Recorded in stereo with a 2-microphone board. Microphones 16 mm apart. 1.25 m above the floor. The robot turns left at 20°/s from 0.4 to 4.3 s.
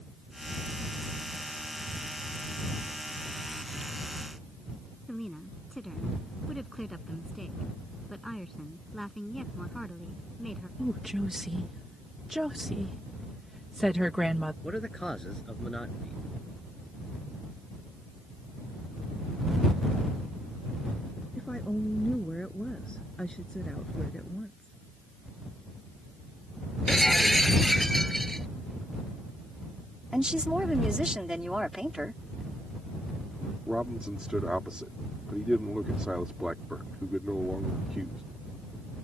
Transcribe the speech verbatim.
Selena, tittering, would have cleared up the mistake, but Ireton, laughing yet more heartily, made her... Oh, Josie, Josie, said her grandmother. What are the causes of monotony? If I only knew where it was, I should set out for it at once. And she's more of a musician than you are a painter. Robinson stood opposite, but he didn't look at Silas Blackburn, who could no longer accuse.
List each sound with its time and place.
5.1 s a woman speaking: 25° left (ahead or behind)
10.8 s a woman speaking: 30° right (ahead or behind)
14.6 s a man speaking: 60° left (ahead or behind)
21.4 s a woman speaking: 80° left
26.9 s breaking glass: 25° left (ahead or behind)
30.1 s a woman speaking: 70° right (ahead or behind)
33.7 s a man speaking: 80° right